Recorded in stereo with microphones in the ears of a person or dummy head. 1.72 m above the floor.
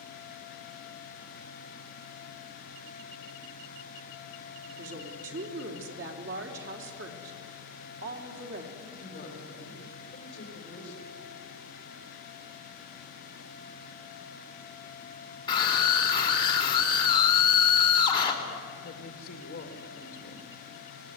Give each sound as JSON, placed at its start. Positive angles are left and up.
{"t": 4.8, "sound": "a woman speaking", "side_deg": -65, "distance_m": 3.5}
{"t": 8.8, "sound": "a man speaking", "side_deg": 35, "distance_m": 9.0}
{"t": 15.5, "sound": "a scream", "side_deg": 25, "distance_m": 5.0}
{"t": 18.8, "sound": "a man speaking", "side_deg": 45, "distance_m": 2.5}